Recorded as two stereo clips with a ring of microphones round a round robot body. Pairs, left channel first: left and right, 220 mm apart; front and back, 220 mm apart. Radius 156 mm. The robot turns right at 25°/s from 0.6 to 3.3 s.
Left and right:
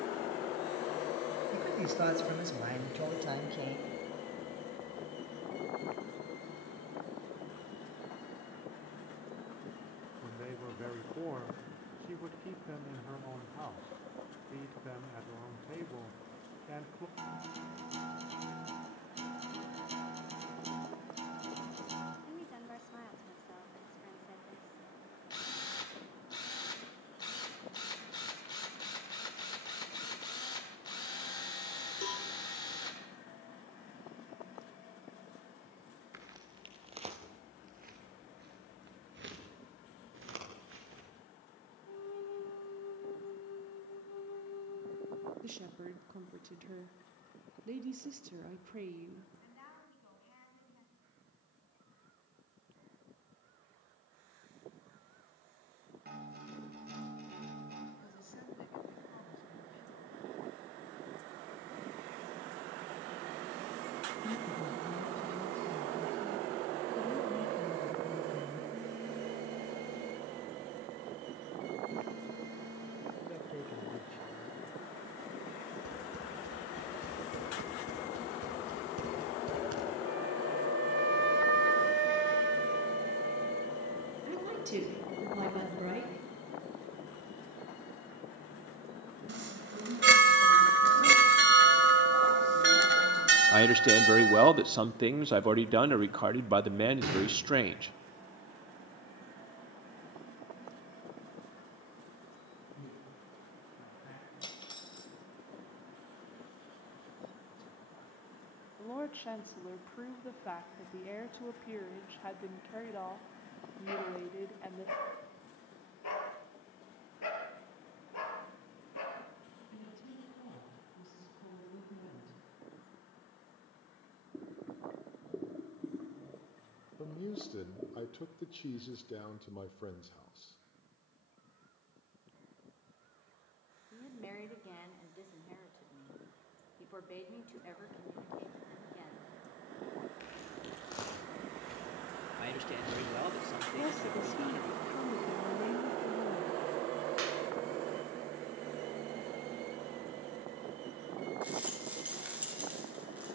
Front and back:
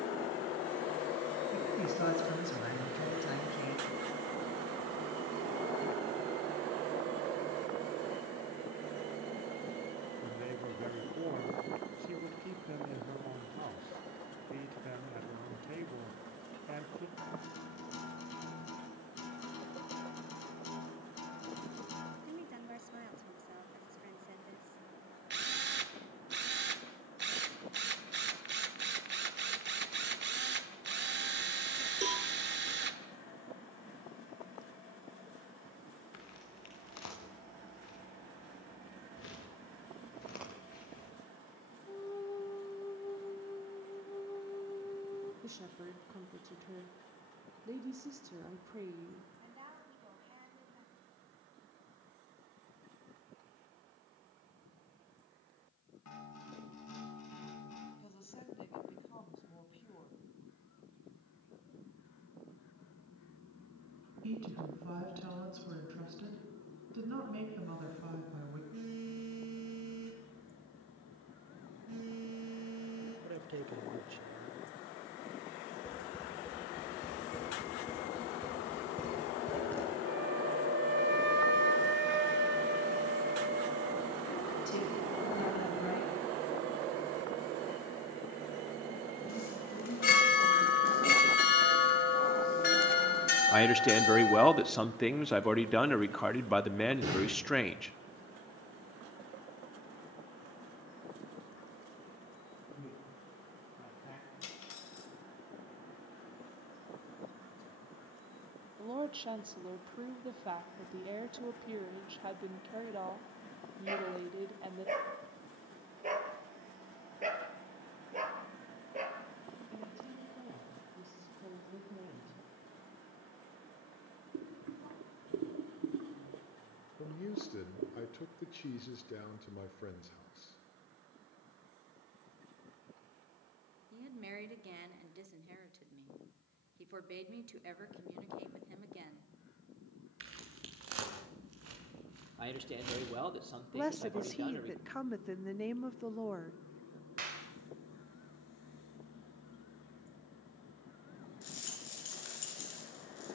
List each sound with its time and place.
1.5 s a man speaking: 65° right, 4 m; by 3.8 s 20° right, 4 m
10.2 s a man speaking: 170° right, 1.1 m
17.2 s a guitar: 25° right, 4 m
22.3 s a woman speaking: 175° left, 1.2 m
25.3 s a drill: 160° left, 1.9 m
32.0 s a cowbell: 125° left, 1.8 m
36.1 s footsteps: 15° right, 4 m; by 41.0 s 65° right, 7.5 m
41.9 s a flute: 75° left, 1.3 m
45.4 s a woman speaking: 110° right, 1.0 m
49.4 s a woman speaking: 115° left, 4.5 m
56.0 s a guitar: 45° right, 9.5 m
58.0 s a woman speaking: 65° left, 4 m
64.2 s a woman speaking: 175° left, 4.5 m
68.7 s a phone buzzing: 160° right, 6.5 m
73.2 s a man speaking: 175° left, 1.5 m
75.8 s tapping: 85° right, 6.5 m
80.0 s a flute: 135° right, 2 m
84.3 s a woman speaking: 30° right, 8.5 m
89.3 s a chime: 60° right, 3 m
93.5 s a man speaking: 85° right, 0.7 m
97.0 s a gunshot: 110° right, 9 m
102.8 s a man speaking: 65° left, 5.5 m
104.4 s cutlery clinking: 20° left, 1.4 m
108.8 s a woman speaking: 160° left, 0.8 m
113.9 s a dog barking: 125° left, 4.5 m
119.7 s a woman speaking: 120° left, 8.5 m
124.3 s boiling: straight behind, 1.0 m
127.0 s a man speaking: 30° left, 1.2 m
133.9 s a woman speaking: 170° left, 1.7 m
140.2 s footsteps: 160° left, 5.5 m; by 143.0 s 165° right, 6.5 m
142.4 s a man speaking: 120° right, 1.2 m
143.7 s a woman speaking: 90° left, 0.8 m
147.2 s a clap: 120° right, 2.5 m
151.4 s a rattle: 5° right, 6 m